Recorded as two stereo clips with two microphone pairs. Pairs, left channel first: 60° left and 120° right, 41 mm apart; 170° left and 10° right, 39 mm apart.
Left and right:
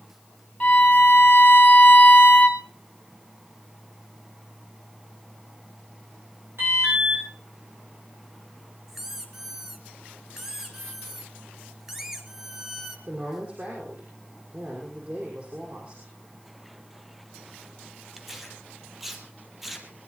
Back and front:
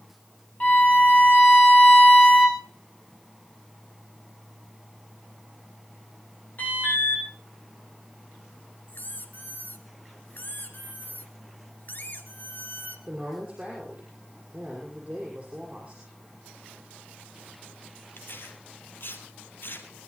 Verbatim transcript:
The Normans rallied, and the day was lost.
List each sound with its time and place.
0.6 s a violin: 120° left, 3 m
6.6 s an alarm: 140° right, 9.5 m
8.9 s a squeak: 160° left, 1.6 m
13.1 s a woman speaking: 80° right, 5.5 m
18.2 s tearing paper: 155° left, 1.9 m